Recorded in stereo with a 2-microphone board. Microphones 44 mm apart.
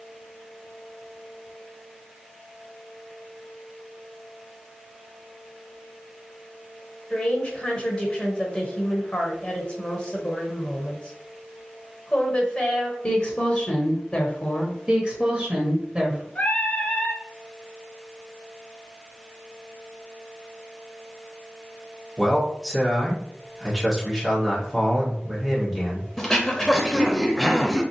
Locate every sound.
7.1 s a woman speaking: 25° left (ahead or behind), 1.0 m
13.0 s a woman speaking: 25° left (ahead or behind), 0.9 m
14.9 s a woman speaking: 25° right (ahead or behind), 1.0 m
16.4 s singing: 35° left (ahead or behind), 0.7 m
22.2 s a man speaking: 5° right (ahead or behind), 1.7 m
26.2 s throat clearing: 10° left (ahead or behind), 0.7 m